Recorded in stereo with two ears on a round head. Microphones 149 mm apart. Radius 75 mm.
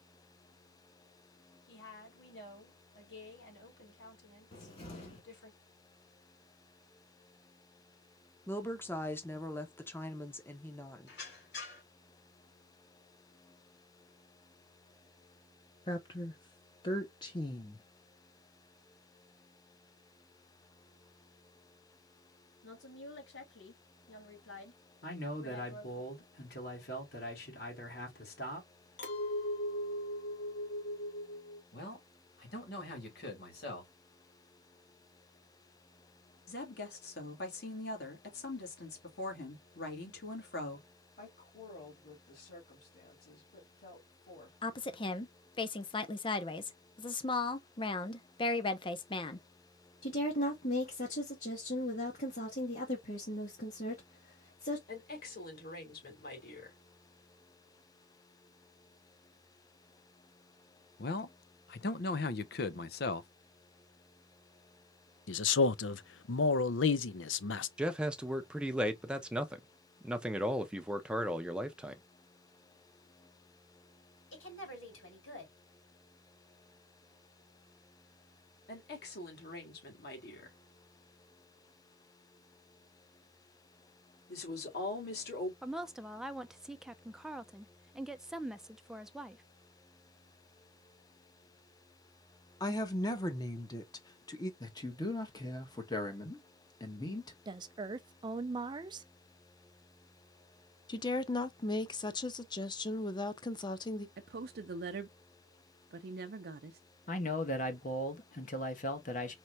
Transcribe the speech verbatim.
He had, we know, a gay and open countenance, different. Milburgh's eyes never left the Chinaman's, and he nodded. Chapter thirteen. Not a mule exactly, Jan replied. I know that I bowled until I felt that I should either have to stop. Well, I don't know how you could myself. Zeb guessed so by seeing the other at some distance before him, riding to and fro. I quarreled with the circumstances, but felt for. Opposite him, facing slightly sideways, was a small, round, very red-faced man. She dared not make such a suggestion without consulting the other person most concerned. So an excellent arrangement, my dear. Well, I don't know how you could myself. It's a sort of moral laziness, Master. Jeff has to work pretty late, but that's nothing. Nothing at all if you've worked hard all your lifetime. It can never lead to any good. An excellent arrangement, my dear. This was all Mister O. But most of all, I want to see Captain Carlton and get some message for his wife. I have never named it to eat. That you do not care for dairymen and meat. Does Earth own Mars? She dared not make such a suggestion without consulting the... I posted the letter, but he never got it. I know that I bowled until I felt that I... Sh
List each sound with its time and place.
1.7 s a woman speaking: 75° left (ahead or behind), 3.5 m
4.5 s a cupboard door: 35° left (ahead or behind), 1.9 m
8.5 s a woman speaking: 15° left (ahead or behind), 0.8 m
11.1 s a squeak: 70° left (ahead or behind), 2.5 m
15.9 s a woman speaking: 30° left (ahead or behind), 0.6 m
22.6 s a woman speaking: 80° left, 2 m
25.0 s a man speaking: 70° left (ahead or behind), 2.5 m
29.0 s a clink: 80° left, 2 m
31.7 s a man speaking: 65° left (ahead or behind), 2.5 m
36.5 s a woman speaking: 70° left (ahead or behind), 2 m
41.2 s a woman speaking: 55° left (ahead or behind), 3 m
44.6 s a woman speaking: 30° left (ahead or behind), 0.7 m
50.0 s a woman speaking: 55° left (ahead or behind), 1.8 m
54.9 s a woman speaking: 60° left (ahead or behind), 3 m
61.0 s a man speaking: 65° left (ahead or behind), 0.6 m
65.3 s a man speaking: 80° left, 0.6 m
67.8 s a man speaking: 5° right (ahead or behind), 0.6 m
74.3 s a woman speaking: 85° left, 3.5 m
78.7 s a woman speaking: 65° left (ahead or behind), 2.0 m
84.3 s a woman speaking: 65° left (ahead or behind), 3 m
85.6 s a woman speaking: 5° right (ahead or behind), 0.5 m
92.6 s a woman speaking: 25° left (ahead or behind), 0.7 m
94.6 s a man speaking: 25° left (ahead or behind), 1.4 m
97.5 s a woman speaking: 25° right (ahead or behind), 0.5 m
100.9 s a woman speaking: 25° left (ahead or behind), 0.6 m
104.2 s a woman speaking: 65° right (ahead or behind), 0.5 m
107.1 s a man speaking: 50° left (ahead or behind), 1.1 m